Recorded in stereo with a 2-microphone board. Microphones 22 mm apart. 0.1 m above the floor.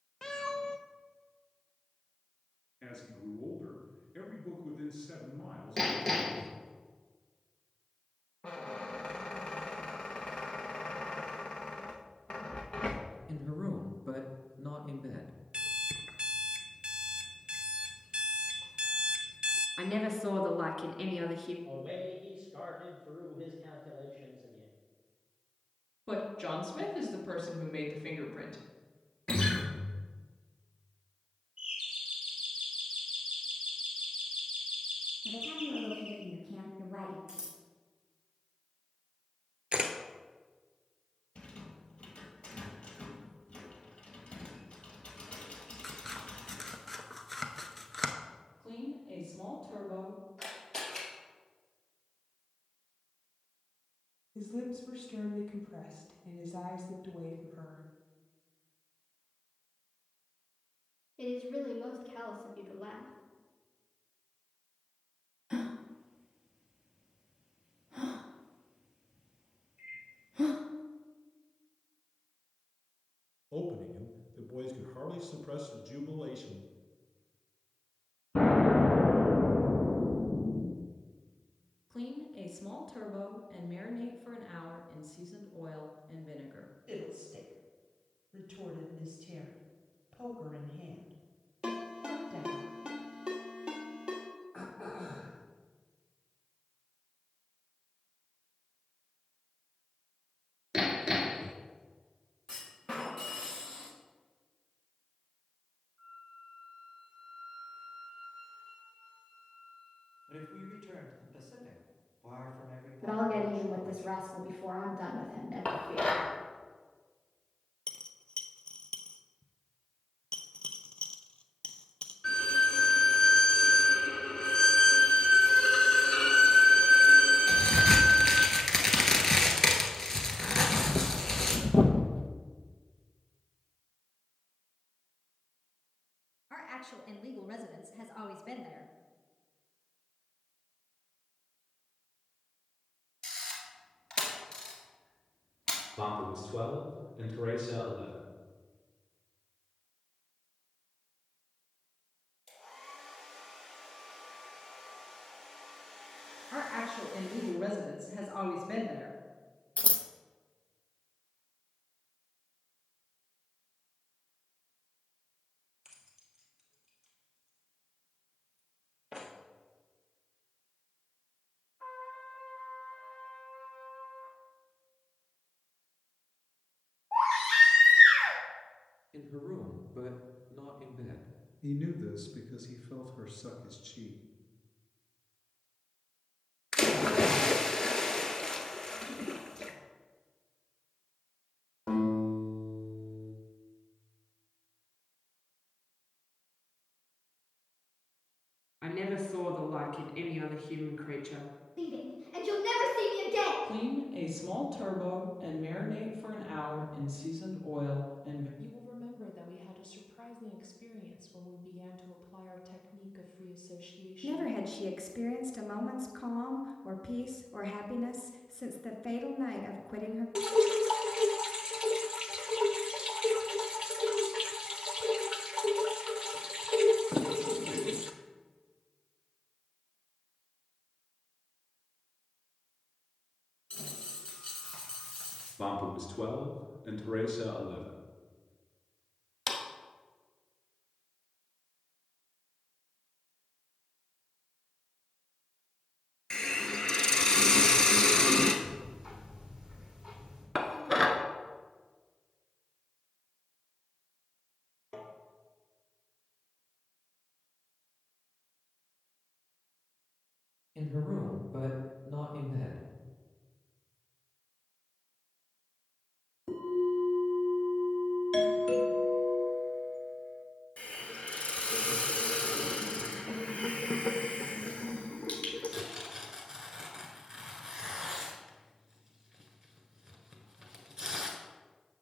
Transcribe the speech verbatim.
As he grew older, every book within seven miles was read. In her room, but not in bed. I never saw the like in any other human. Or maybe he started through his calculations again. But John Smith is the person who made the fingerprint. The camera located in the camp, the right. Clean a small turbo. His lips were sternly compressed, and his eyes looked away from her. It is really most callous of you to laugh. Opening him, the boys could hardly suppress their jubilation. Clean a small turbo and marinate for an hour in seasoned oil and vinegar. Fiddlestick, retorted Miss Terry, poker in hand. Down. But if we return to the Pacific, far from every... But I'll get even with this rascal before I'm done with him, never fear. Our actual and legal residence has always been there. Papa was twelve and Teresa eleven. Our actual and legal residence has always been there. In her room, but not in bed. He knew this because he felt her suck his cheek. I never saw the like in any other human creature. Leave it, and you'll never see me again! Clean a small turbo and marinate for an hour in seasoned oil and... You will remember that we had a surprising experience when we began to apply our technique of free association. Never had she experienced a moment's calm or peace or happiness since the fatal night of quitting her... Papa was twelve and Teresa eleven. In her room, but not in bed.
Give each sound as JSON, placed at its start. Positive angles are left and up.
{"t": 0.2, "sound": "a cat meowing", "side_deg": 30, "distance_m": 0.5}
{"t": 2.8, "sound": "a man speaking", "side_deg": 30, "distance_m": 1.9}
{"t": 5.8, "sound": "hammering", "side_deg": 15, "distance_m": 1.4}
{"t": 8.4, "sound": "a squeak", "side_deg": 50, "distance_m": 1.2}
{"t": 13.3, "sound": "a man speaking", "side_deg": 10, "distance_m": 1.1}
{"t": 15.5, "sound": "an alarm clock", "side_deg": -45, "distance_m": 0.6}
{"t": 19.8, "sound": "a woman speaking", "side_deg": -5, "distance_m": 1.2}
{"t": 21.6, "sound": "a man speaking", "side_deg": -30, "distance_m": 2.0}
{"t": 26.1, "sound": "a woman speaking", "side_deg": 30, "distance_m": 1.9}
{"t": 29.3, "sound": "a guitar", "side_deg": 45, "distance_m": 1.2}
{"t": 31.6, "sound": "a doorbell", "side_deg": -45, "distance_m": 3.0}
{"t": 35.2, "sound": "a woman speaking", "side_deg": 5, "distance_m": 1.6}
{"t": 37.3, "sound": "scissors", "side_deg": -30, "distance_m": 1.4}
{"t": 39.7, "sound": "a camera shutter", "side_deg": -45, "distance_m": 0.9}
{"t": 41.4, "sound": "a rattle", "side_deg": 60, "distance_m": 1.6}
{"t": 45.8, "sound": "scissors", "side_deg": 10, "distance_m": 0.7}
{"t": 48.6, "sound": "a woman speaking", "side_deg": 30, "distance_m": 4.0}
{"t": 50.4, "sound": "a camera shutter", "side_deg": 25, "distance_m": 2.5}
{"t": 54.4, "sound": "a woman speaking", "side_deg": 50, "distance_m": 2.5}
{"t": 61.2, "sound": "a woman speaking", "side_deg": 40, "distance_m": 2.0}
{"t": 65.5, "sound": "a gasp", "side_deg": -35, "distance_m": 0.8}
{"t": 69.8, "sound": "a microwave", "side_deg": -55, "distance_m": 2.0}
{"t": 73.5, "sound": "a man speaking", "side_deg": -20, "distance_m": 1.1}
{"t": 78.3, "sound": "an explosion", "side_deg": 55, "distance_m": 2.5}
{"t": 81.9, "sound": "a woman speaking", "side_deg": 5, "distance_m": 1.2}
{"t": 86.9, "sound": "a woman speaking", "side_deg": -40, "distance_m": 2.5}
{"t": 91.6, "sound": "a ringtone", "side_deg": -35, "distance_m": 2.0}
{"t": 94.5, "sound": "throat clearing", "side_deg": 40, "distance_m": 3.0}
{"t": 100.7, "sound": "hammering", "side_deg": -25, "distance_m": 0.9}
{"t": 102.5, "sound": "a clunk", "side_deg": 25, "distance_m": 3.0}
{"t": 106.0, "sound": "a flute", "side_deg": 35, "distance_m": 3.5}
{"t": 110.3, "sound": "a man speaking", "side_deg": -10, "distance_m": 3.0}
{"t": 113.0, "sound": "a woman speaking", "side_deg": -25, "distance_m": 1.5}
{"t": 115.7, "sound": "dishes clattering", "side_deg": 55, "distance_m": 1.7}
{"t": 117.9, "sound": "a dropped coin", "side_deg": 50, "distance_m": 0.6}
{"t": 122.2, "sound": "a violin", "side_deg": 30, "distance_m": 1.0}
{"t": 127.5, "sound": "a crack", "side_deg": 20, "distance_m": 1.2}
{"t": 130.6, "sound": "breathing", "side_deg": 60, "distance_m": 0.8}
{"t": 136.5, "sound": "a woman speaking", "side_deg": 15, "distance_m": 1.4}
{"t": 143.2, "sound": "a camera shutter", "side_deg": 30, "distance_m": 2.0}
{"t": 146.0, "sound": "a man speaking", "side_deg": -30, "distance_m": 2.5}
{"t": 152.5, "sound": "a hair dryer", "side_deg": 20, "distance_m": 3.0}
{"t": 156.5, "sound": "a woman speaking", "side_deg": -10, "distance_m": 1.3}
{"t": 159.8, "sound": "scissors", "side_deg": 75, "distance_m": 0.5}
{"t": 165.8, "sound": "keys jangling", "side_deg": -20, "distance_m": 1.9}
{"t": 171.8, "sound": "a trumpet", "side_deg": 50, "distance_m": 1.9}
{"t": 177.1, "sound": "a baby crying", "side_deg": 10, "distance_m": 3.5}
{"t": 179.1, "sound": "a man speaking", "side_deg": 35, "distance_m": 1.4}
{"t": 181.6, "sound": "a man speaking", "side_deg": 20, "distance_m": 1.4}
{"t": 186.7, "sound": "a splash", "side_deg": 35, "distance_m": 1.0}
{"t": 191.9, "sound": "a guitar", "side_deg": 45, "distance_m": 3.0}
{"t": 198.8, "sound": "a woman speaking", "side_deg": 35, "distance_m": 1.8}
{"t": 201.8, "sound": "a shout", "side_deg": 20, "distance_m": 1.9}
{"t": 203.6, "sound": "a woman speaking", "side_deg": -10, "distance_m": 2.5}
{"t": 208.6, "sound": "a woman speaking", "side_deg": 50, "distance_m": 2.0}
{"t": 214.2, "sound": "a woman speaking", "side_deg": 20, "distance_m": 1.1}
{"t": 220.3, "sound": "dripping", "side_deg": -40, "distance_m": 0.5}
{"t": 227.1, "sound": "a sliding door", "side_deg": -55, "distance_m": 0.7}
{"t": 233.7, "sound": "a dropped coin", "side_deg": 55, "distance_m": 3.5}
{"t": 235.6, "sound": "a man speaking", "side_deg": 25, "distance_m": 1.8}
{"t": 239.5, "sound": "a clap", "side_deg": 15, "distance_m": 1.5}
{"t": 246.3, "sound": "a hiss", "side_deg": 35, "distance_m": 0.8}
{"t": 248.7, "sound": "ticking", "side_deg": -35, "distance_m": 2.0}
{"t": 250.6, "sound": "dishes clattering", "side_deg": -10, "distance_m": 0.8}
{"t": 254.9, "sound": "tapping", "side_deg": 25, "distance_m": 1.8}
{"t": 260.8, "sound": "a man speaking", "side_deg": -10, "distance_m": 3.0}
{"t": 266.5, "sound": "a bell", "side_deg": 35, "distance_m": 2.0}
{"t": 268.3, "sound": "a doorbell", "side_deg": 25, "distance_m": 1.6}
{"t": 270.8, "sound": "a hiss", "side_deg": 75, "distance_m": 1.2}
{"t": 275.7, "sound": "tearing paper", "side_deg": -25, "distance_m": 1.4}